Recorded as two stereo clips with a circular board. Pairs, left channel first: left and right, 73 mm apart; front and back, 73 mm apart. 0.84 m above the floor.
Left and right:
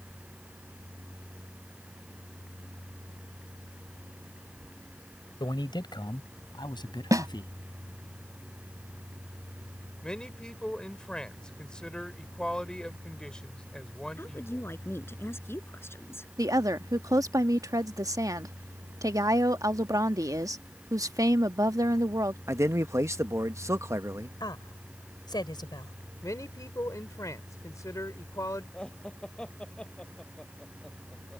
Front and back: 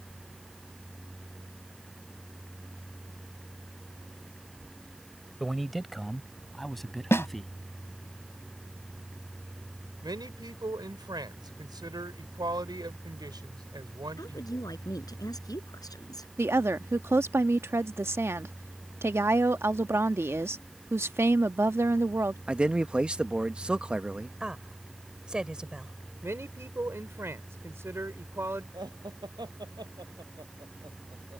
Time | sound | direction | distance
5.4 | a man speaking | 95° left | ?
7.1 | a snare drum | 50° right | ?
10.0 | a man speaking | 170° left | ?
14.2 | a woman speaking | 35° left | ?
16.4 | a woman speaking | 125° right | ?
22.5 | a man speaking | 110° right | ?
24.4 | a woman speaking | 105° left | ?
26.2 | a man speaking | 130° left | ?
28.7 | laughter | 165° left | ?